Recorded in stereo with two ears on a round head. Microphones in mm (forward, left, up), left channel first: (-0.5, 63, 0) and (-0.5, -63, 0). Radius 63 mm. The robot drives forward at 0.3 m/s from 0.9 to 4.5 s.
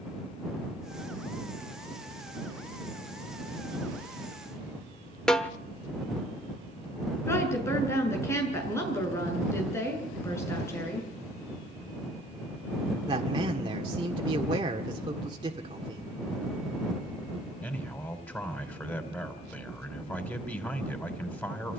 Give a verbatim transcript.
Tried to burn down the camp at Lumber Run, did they? Burst out Jerry. That man there seemed to be aware of his hopeless difficulty. Anyhow, I'll try for that barrel there, and if I get behind him, I can fire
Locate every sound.
5.3 s a snare drum: 5° left (ahead or behind), 1.1 m
7.3 s a woman speaking: 20° left (ahead or behind), 6.5 m
13.1 s a man speaking: 35° right (ahead or behind), 1.6 m
17.6 s a man speaking: 15° left (ahead or behind), 3 m